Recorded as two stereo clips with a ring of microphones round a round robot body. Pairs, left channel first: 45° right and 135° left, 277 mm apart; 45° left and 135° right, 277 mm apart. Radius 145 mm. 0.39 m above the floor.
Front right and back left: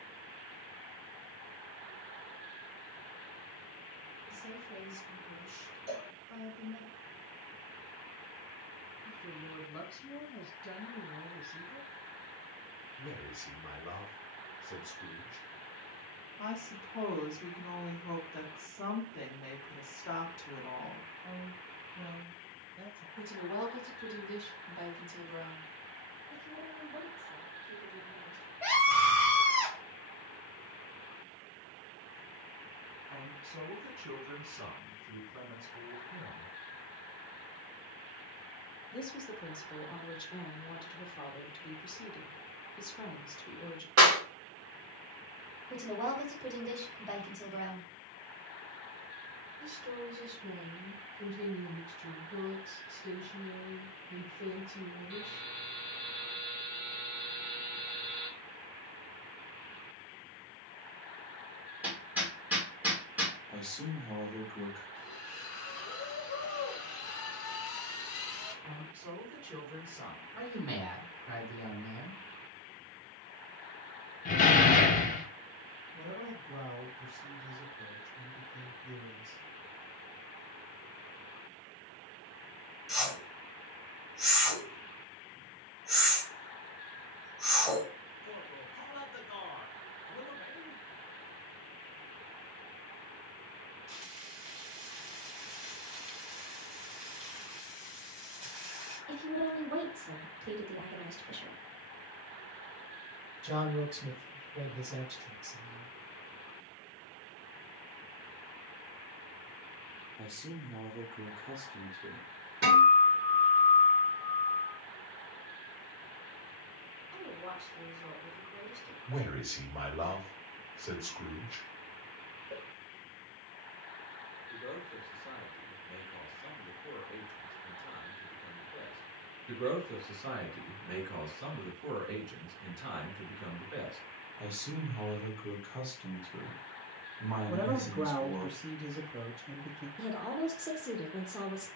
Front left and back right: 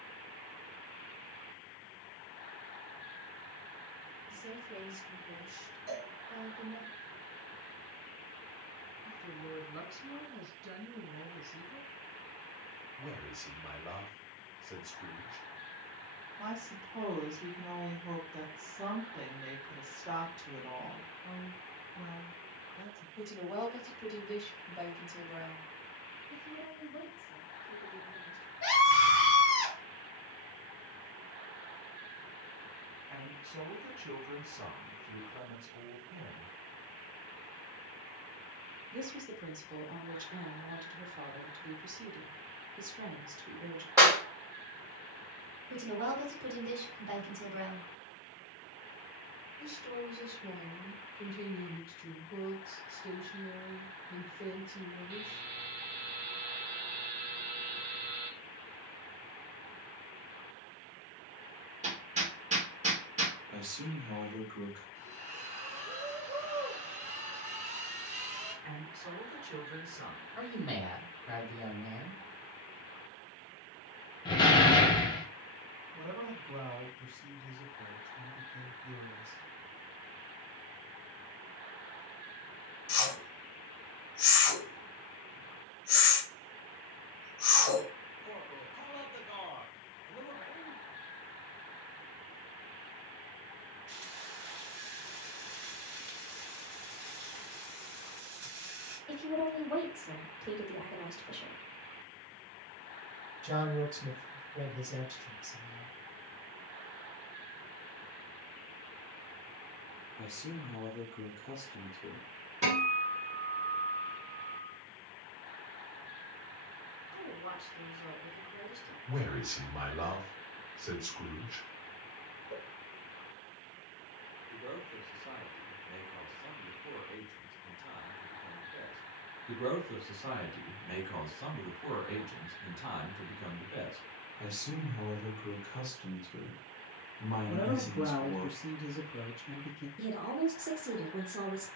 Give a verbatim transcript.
Self-raised Mukesh. Uh, the ne- If your lord loves more, has genuine always evil? Where is he, my love? Said Scrooge. I suppose we can only hope that something may put a stop to it all. Oh, well, that's a put in a well better pudding dish and bake until brown. If you would only wait, sir, said the good woman. And so the children sung through Clement's old hymn. This was the principle on which Anne wanted her father to be proceeding, his friends to be urgent. Put in a well better pudding dish and bake until brown. The stores are small, containing a mixture of books, stationery, and fancy rubbish. I soon, however, grew... And so the children sung. Are you mad? Cried the young man. Whatever had growled perceived his approach and became furious. Corporal, call up the guard. Another bang? If you would only wait, sir, pleaded the agonized Fisher. John Rokesmith read his abstracts aloud. I soon, however, grew accustomed to it. I will watch the result with the greatest interest. Where is he, my love? Said Scrooge. The growth of society may cause some of the poorer agents in time to become the best. The growth of society may cause some of the poorer agents in time to become the best. I soon, however, grew accustomed to it. And my Whatever growled war... perceived his approach and became... He had almost succeeded when Saul was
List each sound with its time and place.
4.3 s a woman speaking: 155° left, 2 m
5.9 s a cowbell: 165° left, 1.6 m
9.0 s a woman speaking: 130° right, 1.8 m
13.0 s a man speaking: 45° right, 1.4 m
16.4 s a woman speaking: 75° right, 1.0 m
21.2 s a woman speaking: 70° left, 1.3 m
23.2 s a woman speaking: 135° left, 1.9 m
26.3 s a woman speaking: 90° left, 1.7 m
28.6 s a scream: 60° left, 1.3 m
33.1 s a man speaking: 145° left, 2.5 m
38.9 s a woman speaking: 105° right, 1.0 m
44.0 s a clap: 150° left, 1.8 m
45.7 s a woman speaking: 155° right, 1.7 m
49.6 s a woman speaking: 90° left, 2 m
55.1 s a buzzer: 170° right, 0.9 m
61.8 s hammering: 150° right, 1.2 m
63.5 s a man speaking: 130° right, 1.4 m
65.0 s a splash: 75° right, 1.0 m
68.6 s a man speaking: 145° right, 1.9 m
70.3 s a man speaking: 115° left, 1.9 m
74.2 s a door slam: 15° right, 0.6 m
75.9 s a man speaking: 165° left, 1.8 m
82.9 s a whoosh: 45° left, 0.7 m
88.2 s a man speaking: 35° right, 1.0 m
93.9 s frying: 170° right, 1.8 m
99.1 s a woman speaking: 140° left, 1.4 m
103.4 s a man speaking: 170° left, 2.0 m
110.2 s a man speaking: 85° left, 0.9 m
112.6 s a guitar: 170° left, 1.6 m
117.1 s a woman speaking: 140° left, 2.5 m
119.1 s a man speaking: 175° right, 1.7 m
122.5 s a pop: 95° left, 1.6 m
124.5 s a man speaking: 110° right, 1.3 m
129.5 s a man speaking: 120° left, 2 m
134.4 s a man speaking: 60° left, 1.6 m
137.5 s a man speaking: 80° left, 1.2 m
140.0 s a woman speaking: 140° right, 0.8 m